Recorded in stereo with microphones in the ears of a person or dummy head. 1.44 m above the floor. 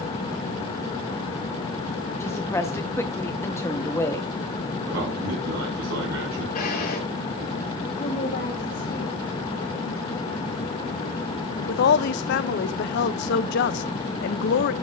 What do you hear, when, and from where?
2.2 s a woman speaking: 15° left (ahead or behind), 1.0 m
4.9 s a man speaking: 75° right (ahead or behind), 6.5 m
6.5 s a drawer: 40° left (ahead or behind), 4.5 m
8.0 s a woman speaking: 45° left (ahead or behind), 1.5 m
11.7 s a woman speaking: 60° left (ahead or behind), 0.6 m